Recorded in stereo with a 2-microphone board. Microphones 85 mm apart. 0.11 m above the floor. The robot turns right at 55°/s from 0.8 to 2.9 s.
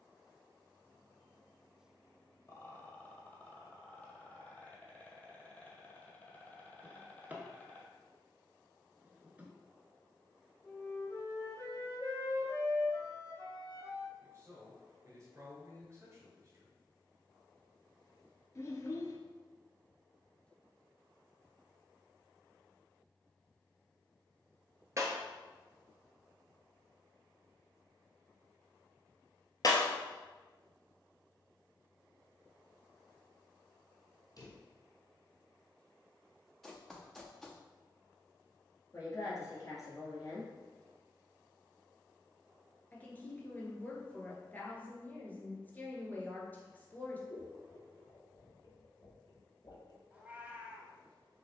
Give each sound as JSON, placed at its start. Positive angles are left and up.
{"t": 2.5, "sound": "a rattle", "side_deg": 40, "distance_m": 1.3}
{"t": 6.8, "sound": "a drawer", "side_deg": -20, "distance_m": 0.9}
{"t": 10.6, "sound": "a flute", "side_deg": 30, "distance_m": 1.5}
{"t": 14.2, "sound": "a man speaking", "side_deg": -35, "distance_m": 1.9}
{"t": 18.6, "sound": "a child speaking", "side_deg": 35, "distance_m": 0.9}
{"t": 25.0, "sound": "breaking glass", "side_deg": -40, "distance_m": 1.0}
{"t": 29.6, "sound": "breaking glass", "side_deg": 50, "distance_m": 1.0}
{"t": 34.4, "sound": "a drawer", "side_deg": 50, "distance_m": 1.4}
{"t": 36.6, "sound": "running footsteps", "side_deg": 0, "distance_m": 0.9}
{"t": 38.9, "sound": "a woman speaking", "side_deg": 40, "distance_m": 1.9}
{"t": 42.9, "sound": "a woman speaking", "side_deg": 20, "distance_m": 1.4}
{"t": 47.3, "sound": "scissors", "side_deg": 60, "distance_m": 1.4}
{"t": 50.1, "sound": "a cat meowing", "side_deg": -15, "distance_m": 1.2}